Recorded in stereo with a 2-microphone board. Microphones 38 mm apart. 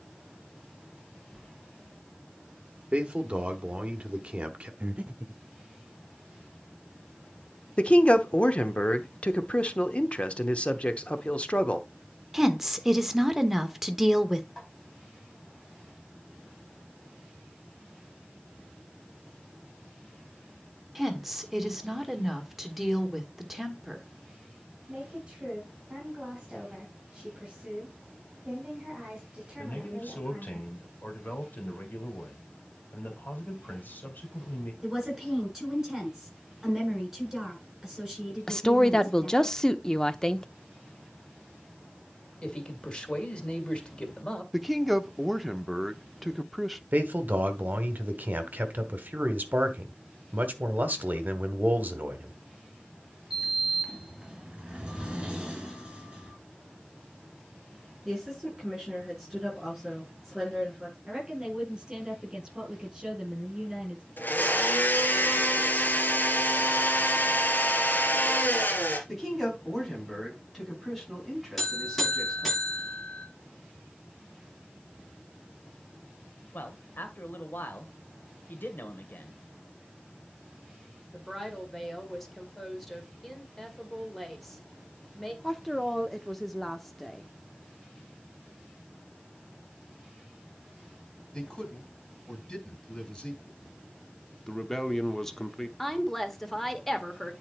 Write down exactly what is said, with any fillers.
Faithful dog belonging to the camp kept... The King of Ortenburg took a personal interest in his subjects' uphill struggle. Hence, it is not enough to deal with... Hence, it is not enough to deal with the temper. Naked truth, unglossed over, she pursued, bending her eyes determinedly. The negative so obtained are developed in the regular way, and the positive prints subsequently make... It was a pain too intense, a memory too dark, associated... A story that will just suit you, I think. If he can persuade his neighbors to give them up. The King of Ortenburg took a personal... Faithful dog belonging to the camp kept up a furious barking, much more lustily than when wolves annoyed him. The assistant commissioner had stood up also, slender and flexible. I reckon they wouldn't stand up against what we could show them in the United States. The King of Ortenburg took a personal interest in his subjects' Well, after a little while, he did know him again. The bridal veil was composed of ineffable lace. May After all, it was his last day. They couldn't or didn't live as equal. The rebellion was complete. I'm blessed if I ever heard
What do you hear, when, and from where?
1.3 s writing: 10° left (ahead or behind), 6.5 m
2.9 s a man speaking: 30° right (ahead or behind), 1.3 m
4.8 s breathing: 35° right (ahead or behind), 0.8 m
7.8 s a man speaking: 35° left (ahead or behind), 0.9 m
12.3 s a woman speaking: 5° right (ahead or behind), 1.0 m
14.6 s a snare drum: centre (ahead or behind), 4 m
20.9 s a woman speaking: centre (ahead or behind), 1.7 m
24.9 s a woman speaking: 25° right (ahead or behind), 3.5 m
29.6 s a man speaking: 55° left (ahead or behind), 3.5 m
34.8 s a woman speaking: 5° right (ahead or behind), 6.5 m
38.5 s a woman speaking: 20° left (ahead or behind), 0.7 m
42.4 s a man speaking: 25° left (ahead or behind), 2 m
44.5 s a man speaking: centre (ahead or behind), 0.7 m
46.9 s a man speaking: 50° right (ahead or behind), 1.3 m
53.3 s a sliding door: 25° right (ahead or behind), 3.5 m
58.0 s a woman speaking: centre (ahead or behind), 5.5 m
61.1 s a woman speaking: 20° right (ahead or behind), 6.5 m
64.2 s a blender: 55° left (ahead or behind), 2.5 m
69.1 s a man speaking: centre (ahead or behind), 4.5 m
71.6 s a buzzer: 5° left (ahead or behind), 6.5 m
76.5 s a man speaking: 65° left (ahead or behind), 1.6 m
81.1 s a woman speaking: 5° left (ahead or behind), 1.8 m
85.4 s a woman speaking: 5° left (ahead or behind), 0.6 m
91.3 s a man speaking: 25° left (ahead or behind), 2 m
94.5 s a man speaking: 15° left (ahead or behind), 0.9 m
95.8 s a woman speaking: 10° left (ahead or behind), 1.5 m